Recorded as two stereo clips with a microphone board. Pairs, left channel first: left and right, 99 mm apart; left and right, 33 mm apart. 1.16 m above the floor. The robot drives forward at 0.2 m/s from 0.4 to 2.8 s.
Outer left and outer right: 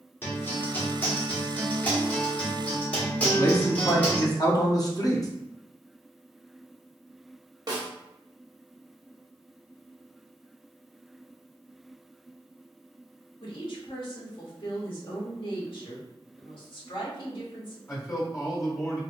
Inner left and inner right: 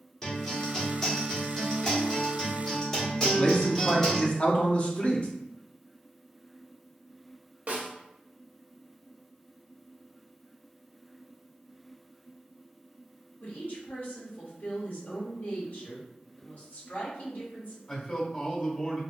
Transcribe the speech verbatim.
Blazing fighting is out on the street. Would each person fulfill his own nature, the most striking difference? I felt all the more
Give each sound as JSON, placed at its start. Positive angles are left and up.
{"t": 0.2, "sound": "a guitar", "side_deg": 20, "distance_m": 1.1}
{"t": 3.2, "sound": "a man speaking", "side_deg": 40, "distance_m": 0.8}
{"t": 7.7, "sound": "a snare drum", "side_deg": -40, "distance_m": 0.9}
{"t": 13.4, "sound": "a woman speaking", "side_deg": 55, "distance_m": 1.5}
{"t": 17.9, "sound": "a man speaking", "side_deg": 40, "distance_m": 1.2}